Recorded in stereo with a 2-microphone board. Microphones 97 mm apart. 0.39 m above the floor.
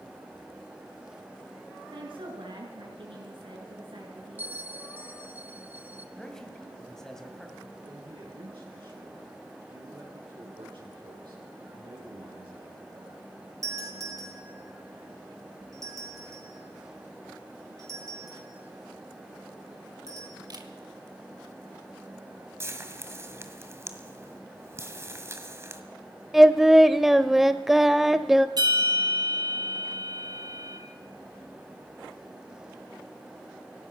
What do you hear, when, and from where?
1.9 s a woman speaking: 65° right (ahead or behind), 6 m
4.4 s a bell: 20° right (ahead or behind), 1.2 m
6.2 s a man speaking: 5° left (ahead or behind), 3 m
7.8 s a man speaking: 50° right (ahead or behind), 5.5 m
13.6 s a doorbell: 35° right (ahead or behind), 5.5 m
20.5 s a camera shutter: 45° right (ahead or behind), 1.8 m
22.6 s frying: 30° right (ahead or behind), 1.6 m
26.3 s singing: 5° right (ahead or behind), 0.7 m
28.6 s a bell: 50° right (ahead or behind), 8.5 m